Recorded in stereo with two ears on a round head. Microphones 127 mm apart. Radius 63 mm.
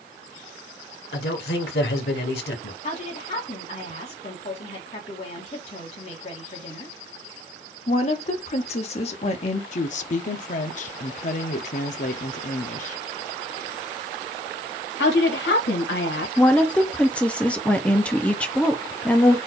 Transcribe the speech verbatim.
I don't think there has been any stepping. How did it happen, I asked, when Fulton had crept away on tiptoe to make ready for dinner. One of the princesses went in to speak in French, and Pudding would translate into English. How did it happen, I asked? One of the princesses went into each boat, and the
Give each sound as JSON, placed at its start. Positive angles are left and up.
{"t": 1.1, "sound": "a man speaking", "side_deg": 85, "distance_m": 1.3}
{"t": 2.8, "sound": "a woman speaking", "side_deg": 50, "distance_m": 2.0}
{"t": 7.9, "sound": "a woman speaking", "side_deg": 45, "distance_m": 0.9}
{"t": 9.7, "sound": "a woman speaking", "side_deg": 55, "distance_m": 0.6}
{"t": 15.0, "sound": "a woman speaking", "side_deg": 90, "distance_m": 1.8}
{"t": 16.4, "sound": "a woman speaking", "side_deg": 10, "distance_m": 0.5}